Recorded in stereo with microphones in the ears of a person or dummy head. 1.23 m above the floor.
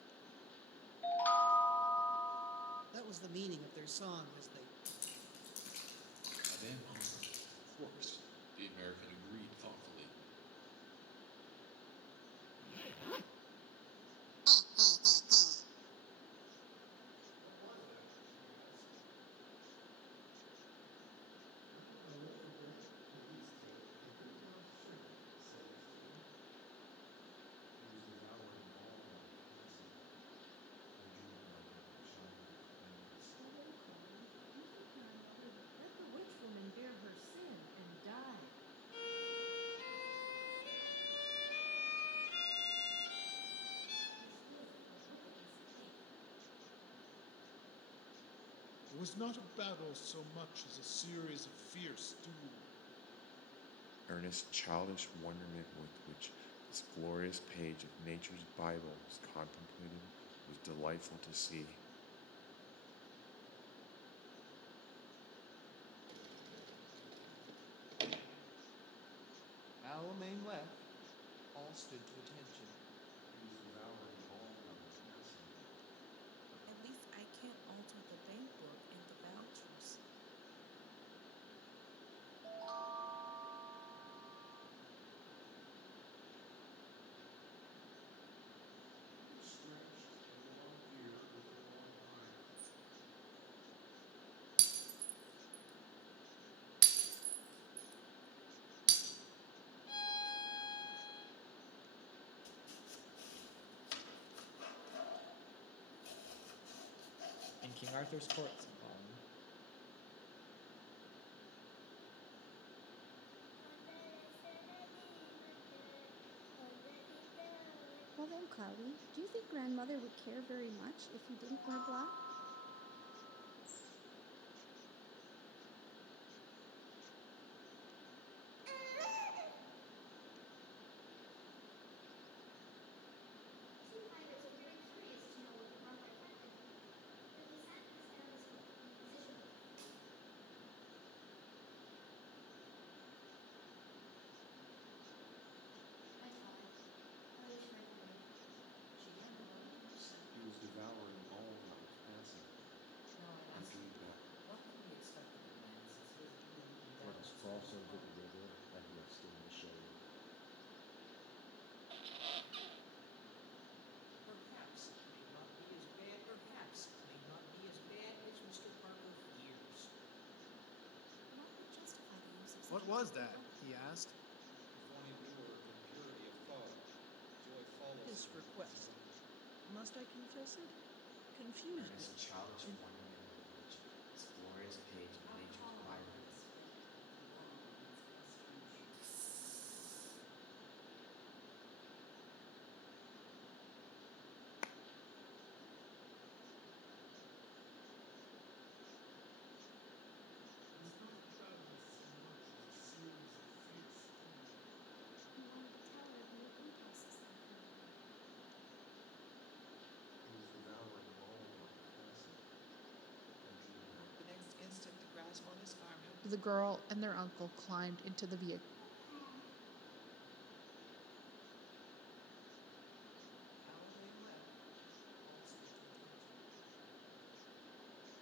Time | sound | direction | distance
1.0 | a chime | 10° left (ahead or behind) | 0.9 m
2.9 | a man speaking | 35° right (ahead or behind) | 1.3 m
4.8 | dripping | 45° left (ahead or behind) | 3.5 m
6.5 | a man speaking | 45° right (ahead or behind) | 3 m
12.6 | a zipper | 10° left (ahead or behind) | 0.8 m
14.5 | laughter | 60° right (ahead or behind) | 0.6 m
17.4 | a man speaking | 45° right (ahead or behind) | 7 m
21.7 | a man speaking | 65° right (ahead or behind) | 4.5 m
27.8 | a man speaking | 40° left (ahead or behind) | 5.5 m
33.4 | a woman speaking | 50° right (ahead or behind) | 2.5 m
35.8 | a woman speaking | 70° right (ahead or behind) | 1.5 m
38.9 | a violin | 40° left (ahead or behind) | 5 m
44.2 | a woman speaking | 75° right (ahead or behind) | 3 m
48.9 | a man speaking | 35° left (ahead or behind) | 1.4 m
54.1 | a man speaking | 40° left (ahead or behind) | 0.7 m
66.1 | a sliding door | 30° right (ahead or behind) | 1.4 m
69.8 | a woman speaking | centre (ahead or behind) | 1.2 m
73.3 | a man speaking | 20° left (ahead or behind) | 6.5 m
76.7 | a woman speaking | 75° right (ahead or behind) | 1.1 m
82.4 | a chime | 20° right (ahead or behind) | 0.6 m
89.2 | a man speaking | 35° right (ahead or behind) | 4 m
92.6 | a bird | 35° right (ahead or behind) | 0.8 m
94.6 | breaking glass | 55° right (ahead or behind) | 2.5 m
99.9 | a violin | 25° left (ahead or behind) | 0.8 m
102.5 | chopping | 65° left (ahead or behind) | 4.5 m
107.6 | a man speaking | 35° left (ahead or behind) | 1.0 m
113.6 | singing | 35° left (ahead or behind) | 1.4 m
118.2 | a woman speaking | 20° right (ahead or behind) | 0.6 m
121.5 | a chime | 80° left | 3.5 m
123.7 | a bird | 40° left (ahead or behind) | 1.5 m
128.7 | a baby crying | 55° right (ahead or behind) | 2 m
133.8 | a woman speaking | 10° right (ahead or behind) | 9 m
139.8 | a snare drum | 75° right (ahead or behind) | 3.5 m
146.2 | a woman speaking | 40° left (ahead or behind) | 9 m
149.0 | a woman speaking | 25° right (ahead or behind) | 7.5 m
150.3 | a man speaking | 35° right (ahead or behind) | 2.5 m
153.2 | a man speaking | 35° left (ahead or behind) | 4.5 m
157.0 | a man speaking | 35° left (ahead or behind) | 1.5 m
161.9 | a squeak | 30° right (ahead or behind) | 0.8 m
164.3 | a man speaking | 70° left (ahead or behind) | 4.5 m
166.3 | a man speaking | 70° left (ahead or behind) | 4.5 m
171.3 | a woman speaking | 75° right (ahead or behind) | 1.6 m
172.7 | a man speaking | 85° left | 0.8 m
174.7 | a man speaking | 40° right (ahead or behind) | 3.5 m
178.0 | a woman speaking | 10° right (ahead or behind) | 0.8 m
181.8 | a man speaking | 45° left (ahead or behind) | 4 m
185.2 | a woman speaking | 50° left (ahead or behind) | 5 m
188.9 | a hiss | 50° right (ahead or behind) | 1.5 m
194.6 | a clap | 45° left (ahead or behind) | 0.5 m
200.7 | a man speaking | 50° right (ahead or behind) | 4.5 m
205.4 | a woman speaking | 60° left (ahead or behind) | 3 m
210.2 | a man speaking | 20° left (ahead or behind) | 4 m
214.2 | a woman speaking | 5° left (ahead or behind) | 3 m
216.2 | a woman speaking | 20° right (ahead or behind) | 0.5 m
218.7 | a child speaking | 15° left (ahead or behind) | 7 m
223.6 | a woman speaking | 75° left (ahead or behind) | 4.5 m